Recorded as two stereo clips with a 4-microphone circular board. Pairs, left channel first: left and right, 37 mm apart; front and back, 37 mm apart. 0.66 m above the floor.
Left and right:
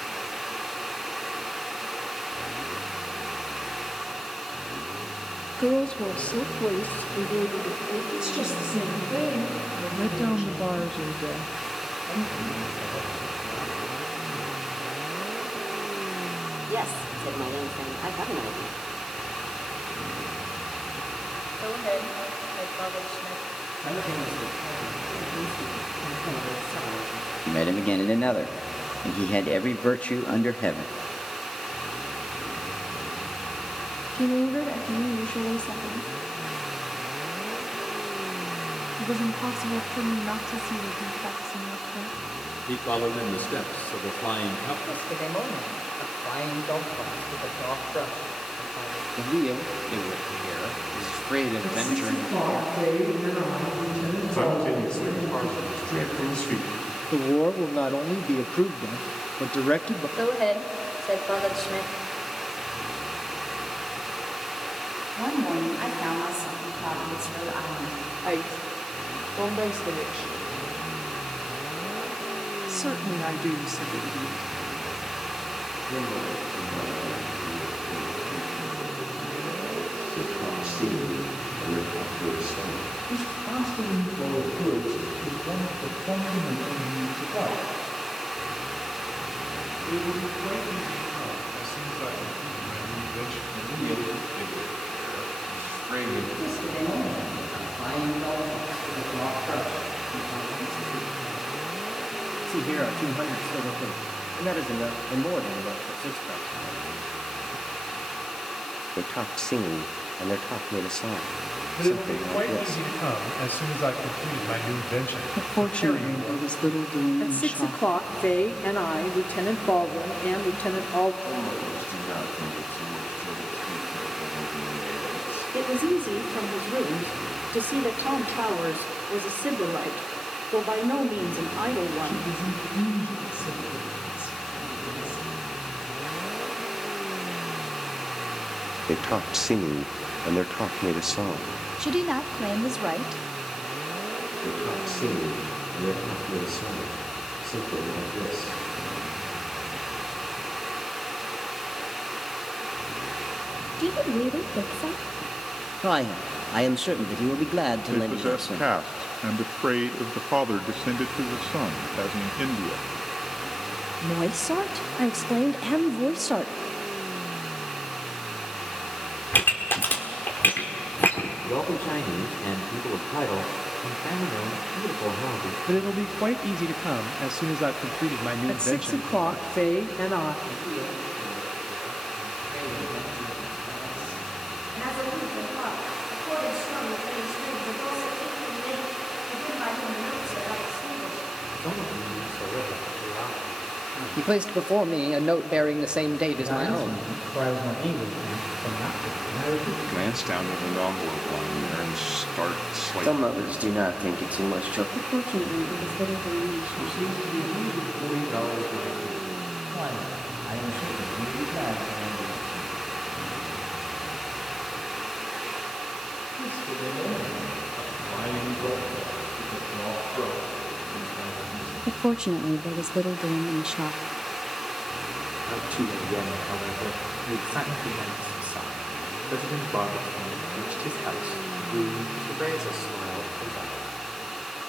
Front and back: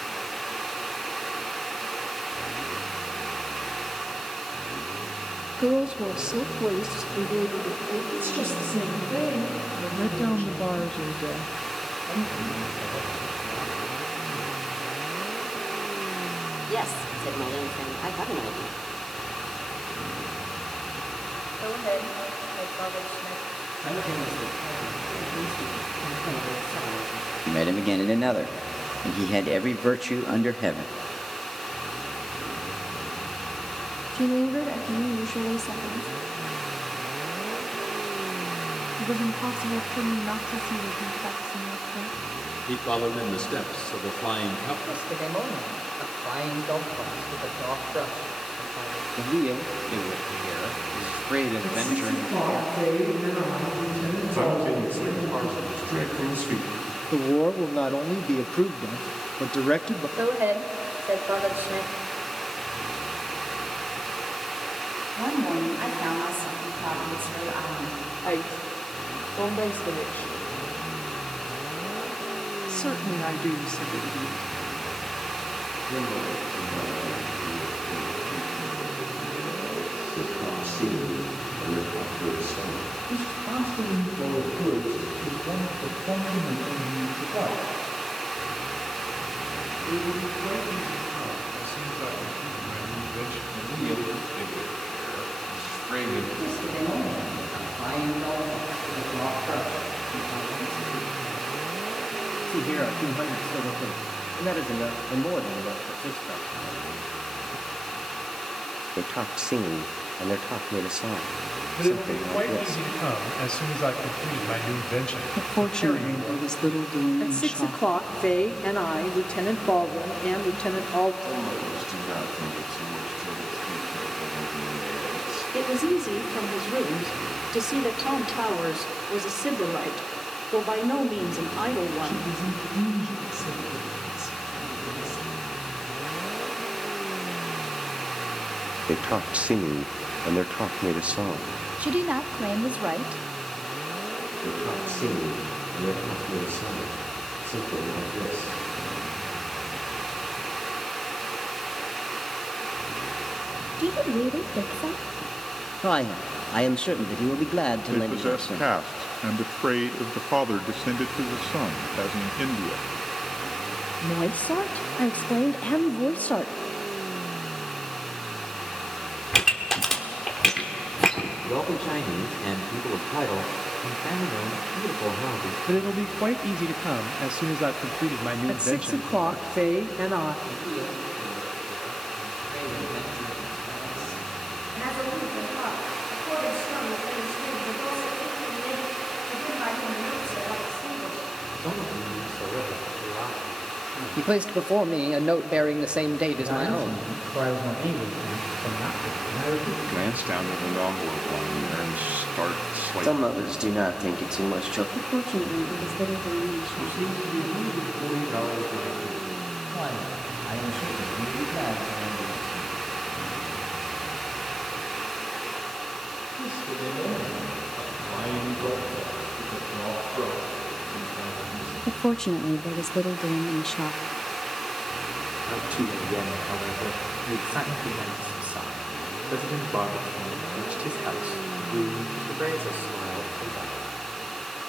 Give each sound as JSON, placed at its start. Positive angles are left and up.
{"t": 5.6, "sound": "a woman speaking", "azimuth_deg": 155, "distance_m": 0.8}
{"t": 8.1, "sound": "a woman speaking", "azimuth_deg": -160, "distance_m": 5.5}
{"t": 9.9, "sound": "a woman speaking", "azimuth_deg": 15, "distance_m": 0.7}
{"t": 12.0, "sound": "a man speaking", "azimuth_deg": 115, "distance_m": 3.5}
{"t": 16.7, "sound": "a woman speaking", "azimuth_deg": -80, "distance_m": 1.6}
{"t": 21.6, "sound": "a woman speaking", "azimuth_deg": 20, "distance_m": 2.5}
{"t": 23.8, "sound": "a man speaking", "azimuth_deg": 120, "distance_m": 9.5}
{"t": 27.5, "sound": "a man speaking", "azimuth_deg": 90, "distance_m": 0.7}
{"t": 34.1, "sound": "a woman speaking", "azimuth_deg": 75, "distance_m": 1.1}
{"t": 39.0, "sound": "a woman speaking", "azimuth_deg": -155, "distance_m": 0.9}
{"t": 42.7, "sound": "a man speaking", "azimuth_deg": 60, "distance_m": 2.0}
{"t": 44.9, "sound": "a man speaking", "azimuth_deg": 130, "distance_m": 2.0}
{"t": 49.1, "sound": "a man speaking", "azimuth_deg": -160, "distance_m": 1.1}
{"t": 51.6, "sound": "a woman speaking", "azimuth_deg": -155, "distance_m": 8.5}
{"t": 54.3, "sound": "a man speaking", "azimuth_deg": 155, "distance_m": 6.0}
{"t": 57.1, "sound": "a man speaking", "azimuth_deg": 55, "distance_m": 0.8}
{"t": 60.2, "sound": "a woman speaking", "azimuth_deg": 175, "distance_m": 1.9}
{"t": 65.2, "sound": "a woman speaking", "azimuth_deg": -165, "distance_m": 4.5}
{"t": 68.2, "sound": "a woman speaking", "azimuth_deg": -20, "distance_m": 1.5}
{"t": 72.7, "sound": "a woman speaking", "azimuth_deg": -20, "distance_m": 1.2}
{"t": 75.9, "sound": "a man speaking", "azimuth_deg": 130, "distance_m": 5.5}
{"t": 80.2, "sound": "a man speaking", "azimuth_deg": -160, "distance_m": 9.5}
{"t": 83.1, "sound": "a man speaking", "azimuth_deg": 180, "distance_m": 3.0}
{"t": 89.8, "sound": "a man speaking", "azimuth_deg": 170, "distance_m": 6.5}
{"t": 93.5, "sound": "a man speaking", "azimuth_deg": -105, "distance_m": 4.5}
{"t": 96.4, "sound": "a man speaking", "azimuth_deg": 175, "distance_m": 9.0}
{"t": 102.5, "sound": "a man speaking", "azimuth_deg": 15, "distance_m": 1.2}
{"t": 109.0, "sound": "a man speaking", "azimuth_deg": 135, "distance_m": 0.6}
{"t": 111.8, "sound": "a man speaking", "azimuth_deg": 65, "distance_m": 2.5}
{"t": 115.4, "sound": "a woman speaking", "azimuth_deg": 55, "distance_m": 0.9}
{"t": 117.2, "sound": "a woman speaking", "azimuth_deg": 55, "distance_m": 1.3}
{"t": 121.2, "sound": "a man speaking", "azimuth_deg": 105, "distance_m": 4.5}
{"t": 125.5, "sound": "a woman speaking", "azimuth_deg": -105, "distance_m": 1.6}
{"t": 132.0, "sound": "a woman speaking", "azimuth_deg": 110, "distance_m": 4.5}
{"t": 138.9, "sound": "a man speaking", "azimuth_deg": -165, "distance_m": 0.5}
{"t": 141.8, "sound": "a woman speaking", "azimuth_deg": -160, "distance_m": 0.6}
{"t": 144.4, "sound": "a man speaking", "azimuth_deg": 175, "distance_m": 7.0}
{"t": 153.8, "sound": "a woman speaking", "azimuth_deg": 160, "distance_m": 0.8}
{"t": 155.8, "sound": "a man speaking", "azimuth_deg": -15, "distance_m": 0.8}
{"t": 157.9, "sound": "a man speaking", "azimuth_deg": -110, "distance_m": 0.5}
{"t": 164.0, "sound": "a woman speaking", "azimuth_deg": -5, "distance_m": 0.7}
{"t": 169.3, "sound": "a pop", "azimuth_deg": 80, "distance_m": 2.0}
{"t": 171.4, "sound": "a man speaking", "azimuth_deg": 85, "distance_m": 2.0}
{"t": 175.7, "sound": "a man speaking", "azimuth_deg": -145, "distance_m": 0.6}
{"t": 178.5, "sound": "a woman speaking", "azimuth_deg": 135, "distance_m": 1.1}
{"t": 180.4, "sound": "a man speaking", "azimuth_deg": -135, "distance_m": 5.0}
{"t": 184.7, "sound": "a woman speaking", "azimuth_deg": -165, "distance_m": 9.0}
{"t": 191.6, "sound": "a man speaking", "azimuth_deg": 115, "distance_m": 2.5}
{"t": 194.2, "sound": "a man speaking", "azimuth_deg": -140, "distance_m": 0.7}
{"t": 196.4, "sound": "a man speaking", "azimuth_deg": 170, "distance_m": 2.5}
{"t": 199.8, "sound": "a man speaking", "azimuth_deg": -170, "distance_m": 1.0}
{"t": 203.0, "sound": "a man speaking", "azimuth_deg": -120, "distance_m": 1.3}
{"t": 204.9, "sound": "a woman speaking", "azimuth_deg": -105, "distance_m": 1.1}
{"t": 206.8, "sound": "a man speaking", "azimuth_deg": -170, "distance_m": 5.0}
{"t": 209.7, "sound": "a man speaking", "azimuth_deg": -85, "distance_m": 4.0}
{"t": 216.4, "sound": "a man speaking", "azimuth_deg": 140, "distance_m": 7.5}
{"t": 221.9, "sound": "a woman speaking", "azimuth_deg": -50, "distance_m": 0.5}
{"t": 225.5, "sound": "a man speaking", "azimuth_deg": -135, "distance_m": 1.8}
{"t": 232.1, "sound": "a man speaking", "azimuth_deg": -165, "distance_m": 2.0}